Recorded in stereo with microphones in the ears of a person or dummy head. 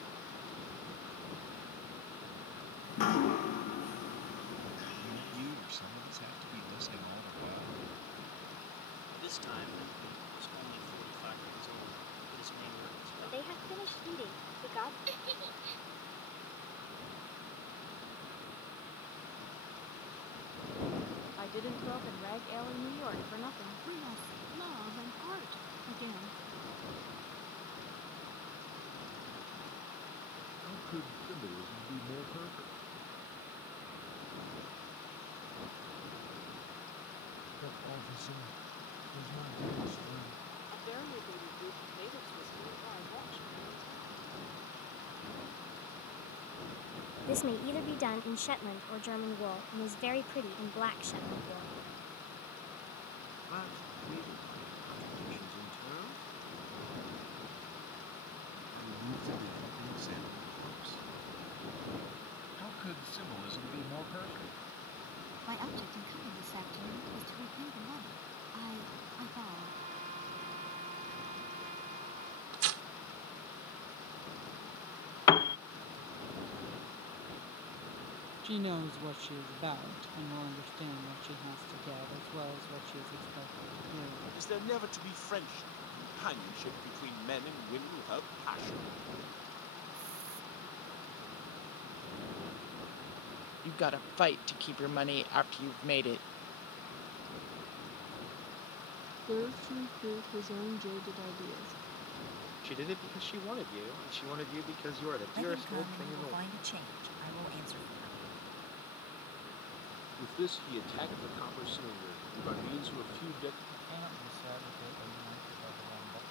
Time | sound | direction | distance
2.8 | dripping | 50° left (ahead or behind) | ?
5.0 | a man speaking | 55° right (ahead or behind) | ?
9.1 | a man speaking | 80° left | ?
13.2 | a woman speaking | 10° left (ahead or behind) | ?
15.1 | a giggle | 40° right (ahead or behind) | ?
21.4 | a woman speaking | 20° left (ahead or behind) | ?
23.9 | a woman speaking | 20° right (ahead or behind) | ?
30.6 | a man speaking | 10° left (ahead or behind) | ?
37.6 | a man speaking | 75° left (ahead or behind) | ?
40.7 | a woman speaking | 30° left (ahead or behind) | ?
47.3 | a woman speaking | 40° left (ahead or behind) | ?
53.5 | a man speaking | 40° left (ahead or behind) | ?
58.7 | a man speaking | 75° right (ahead or behind) | ?
62.6 | a man speaking | 5° left (ahead or behind) | ?
65.5 | a woman speaking | 20° right (ahead or behind) | ?
69.5 | a trumpet | 35° right (ahead or behind) | ?
72.5 | tearing paper | 75° right (ahead or behind) | ?
75.3 | a piano | 15° left (ahead or behind) | ?
78.4 | a woman speaking | 25° right (ahead or behind) | ?
84.3 | a man speaking | 80° left | ?
89.9 | a hiss | 70° right (ahead or behind) | ?
93.6 | a woman speaking | 55° left (ahead or behind) | ?
99.3 | a woman speaking | 15° right (ahead or behind) | ?
102.6 | a man speaking | centre (ahead or behind) | ?
105.3 | a woman speaking | 45° right (ahead or behind) | ?
110.2 | a man speaking | 25° left (ahead or behind) | ?
113.7 | a man speaking | 30° right (ahead or behind) | ?